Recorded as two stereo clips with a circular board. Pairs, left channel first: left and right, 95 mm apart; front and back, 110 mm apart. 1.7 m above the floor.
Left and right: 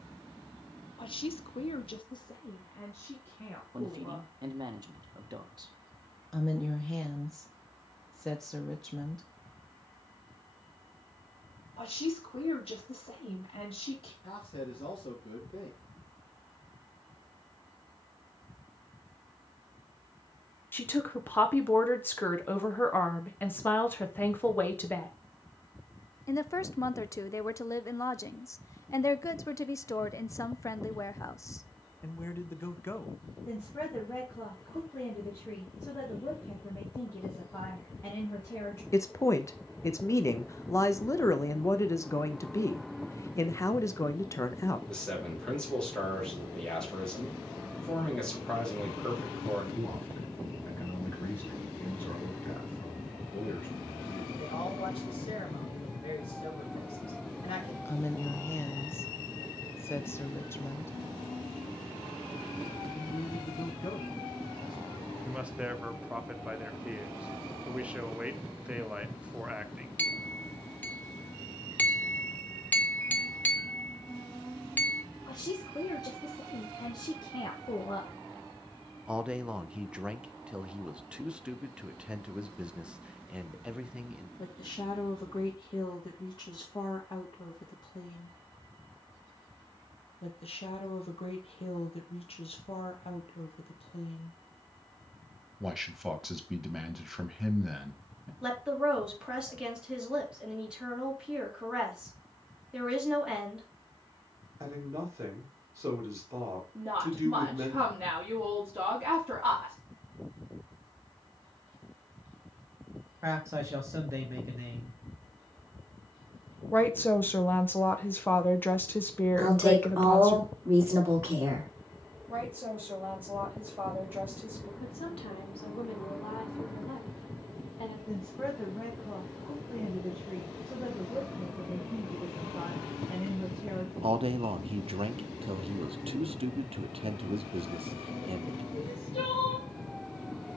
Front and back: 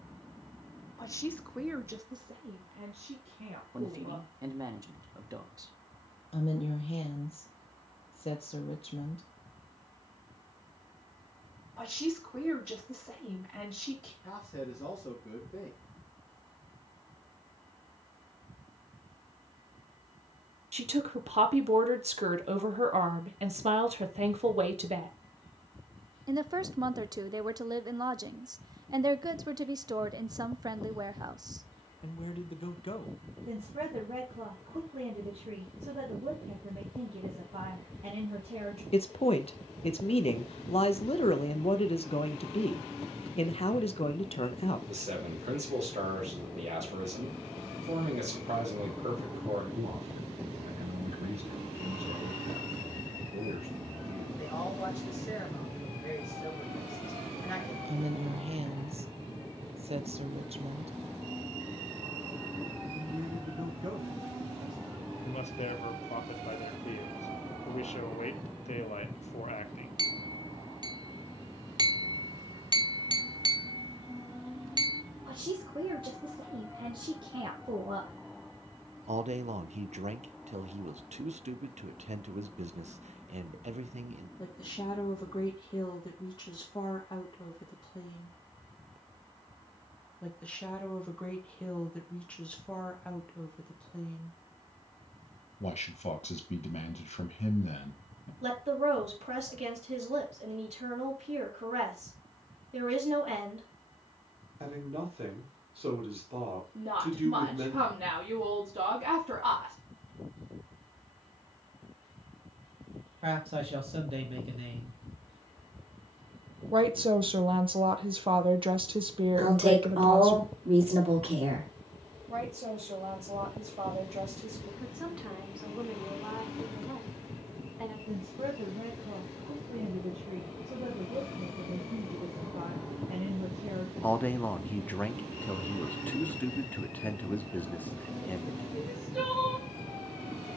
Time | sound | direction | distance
1.0 | a woman speaking | 55° left | 1.0 m
3.7 | a man speaking | 125° right | 1.2 m
6.3 | a woman speaking | 5° left | 0.9 m
11.8 | a woman speaking | 80° left | 3.5 m
14.2 | a man speaking | 65° left | 2.5 m
20.7 | a woman speaking | 160° left | 1.2 m
26.3 | a woman speaking | 135° left | 0.5 m
32.0 | a man speaking | 30° left | 0.9 m
33.5 | a woman speaking | 155° left | 3 m
38.9 | a man speaking | 30° left | 0.7 m
44.9 | a man speaking | 170° left | 3.5 m
49.8 | a man speaking | 160° left | 3 m
54.4 | a man speaking | 75° left | 2.5 m
57.9 | a woman speaking | 155° left | 0.8 m
63.0 | a man speaking | 135° left | 1.3 m
65.2 | a man speaking | 10° right | 0.9 m
70.0 | a clink | 155° left | 0.7 m
75.2 | a woman speaking | 135° left | 1.5 m
79.1 | a man speaking | 170° right | 0.7 m
84.4 | a woman speaking | 55° left | 2 m
90.2 | a woman speaking | 80° left | 1.3 m
95.6 | a man speaking | straight ahead | 1.6 m
98.4 | a woman speaking | 170° right | 3 m
104.6 | a man speaking | 145° right | 3 m
106.8 | a woman speaking | 160° right | 3 m
113.2 | a man speaking | 150° right | 1.9 m
116.7 | a woman speaking | 155° left | 0.9 m
119.4 | a woman speaking | 150° right | 3.5 m
122.3 | a woman speaking | 160° right | 4 m
124.8 | a woman speaking | 100° left | 3 m
128.1 | a woman speaking | 175° left | 2 m
134.0 | a man speaking | 75° right | 0.7 m
138.7 | crying | 95° left | 2.5 m